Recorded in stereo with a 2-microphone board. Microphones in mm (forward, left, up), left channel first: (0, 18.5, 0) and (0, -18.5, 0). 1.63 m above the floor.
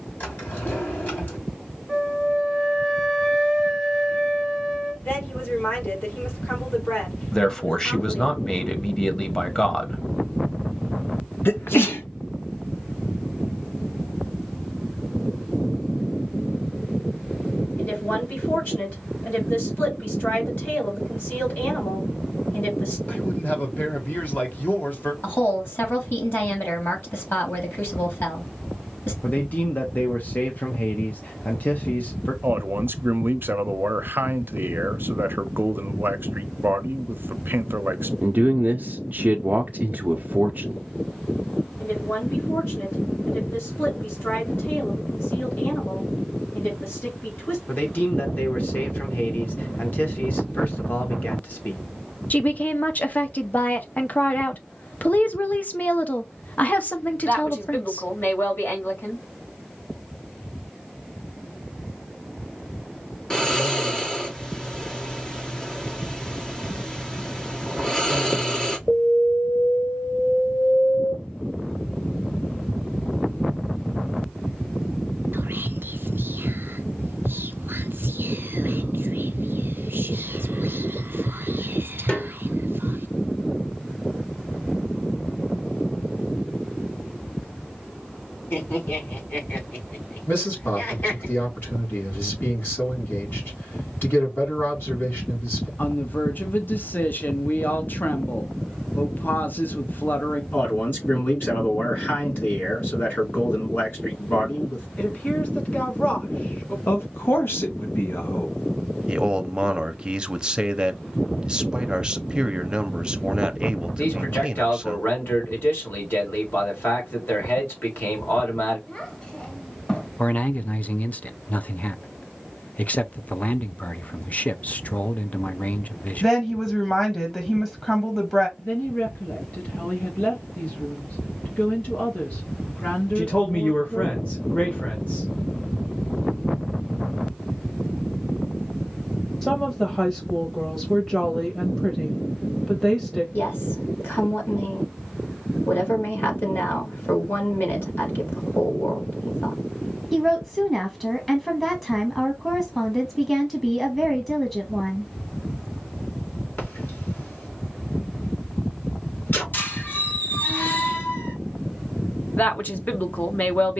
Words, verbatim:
Then he was reminded that he must crumble the bread. Therefore she was not made immediately by God. And if one be fortunate, and if this split bestride the tail of the concealed animal, and if the... I wouldn't have a pair of ears like yours for... A hole several feet in diameter marked the spot where the crucible fell. For they deemed that they were saved from Hades, and Tiphys... All at once, Grim leaps out of the water high into the air, so that her golden black-streaked body with the panther-like... In doing this, she had walked into a fortune. And if one be fortunate, and if the split bestride the tail of the concealed animal, and if the stick be twisted... For they deemed that they were saved from Hades, and Tiphys first of all began to speak. She became much affected by it, and cried out, "Please release me a little. I have something to that tell the prince." That which is biblical may well be Anglican. Missus Poppet took the opportunity of his being so engaged to get a better observation of his face. On the verge of a decision, we all tremble. Hope pauses with fluttering. All at once, Grim leaps out of the water high into the air, so that her golden black-streaked body with... It appears that Gavroche... Of course it would be a hope. The old monarchies would say that, despite our superior numbers, we're not able to These projectiles were rendered additionally deadly by the fact that their heads became automatic. For an agonizing instant, nothing happened, except that the landing party from the ship strolled into my range of vision. Then he was reminded that he must crumble the bread. Then he recollected how he had left these rooms to go into others, grander... She told me you were friends, great friends. Some of the high school girls were jolly and pretty, but they stick... Yes, come what may. Whatever may happen now, for one minute I'd give the whole world, he thought. He wrote soon after, and from that time our correspondence began to be a very diligent one. That which is biblical may well be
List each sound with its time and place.
0.2 s a drawer: 60° left (ahead or behind), 2.5 m
1.9 s a flute: 10° left (ahead or behind), 1.7 m
5.0 s a woman speaking: 60° left (ahead or behind), 3.5 m
7.3 s a man speaking: 20° left (ahead or behind), 1.1 m
11.4 s a sneeze: 80° left, 1.2 m
17.8 s a woman speaking: 70° left (ahead or behind), 3 m
23.1 s a man speaking: 50° left (ahead or behind), 1.3 m
25.2 s a woman speaking: 75° left (ahead or behind), 3 m
29.2 s a man speaking: 50° left (ahead or behind), 0.9 m
32.4 s a man speaking: 70° right (ahead or behind), 0.6 m
38.2 s a man speaking: 45° right (ahead or behind), 0.5 m
41.8 s a woman speaking: 75° left (ahead or behind), 2.0 m
47.7 s a man speaking: 55° left (ahead or behind), 1.6 m
52.3 s a woman speaking: 50° left (ahead or behind), 0.8 m
57.2 s a woman speaking: 75° left (ahead or behind), 2.5 m
63.3 s snoring: 20° left (ahead or behind), 1.2 m
68.9 s an alarm: 30° left (ahead or behind), 1.3 m
75.3 s whispering: 70° right (ahead or behind), 0.7 m
82.1 s a snare drum: 45° left (ahead or behind), 1.8 m
88.5 s laughter: 65° left (ahead or behind), 3 m
90.3 s a man speaking: 70° left (ahead or behind), 3.5 m
95.8 s a woman speaking: 55° left (ahead or behind), 0.9 m
100.5 s a man speaking: 75° left (ahead or behind), 3.5 m
105.0 s a woman speaking: 45° left (ahead or behind), 3 m
106.9 s a man speaking: 85° left, 1.1 m
109.1 s a man speaking: 20° right (ahead or behind), 0.7 m
114.0 s a man speaking: 75° left (ahead or behind), 2.5 m
118.9 s a child speaking: 25° left (ahead or behind), 1.4 m
120.2 s a man speaking: 45° left (ahead or behind), 0.5 m
126.2 s a woman speaking: 20° left (ahead or behind), 1.1 m
128.6 s a woman speaking: 40° left (ahead or behind), 3 m
133.2 s a man speaking: 45° left (ahead or behind), 1.3 m
139.4 s a woman speaking: 5° left (ahead or behind), 0.9 m
143.3 s a woman speaking: 75° left (ahead or behind), 2.5 m
150.1 s a woman speaking: 5° left (ahead or behind), 0.9 m
156.6 s a splash: 60° left (ahead or behind), 3 m
159.5 s a squeak: 60° left (ahead or behind), 1.2 m
162.4 s a woman speaking: 50° left (ahead or behind), 0.9 m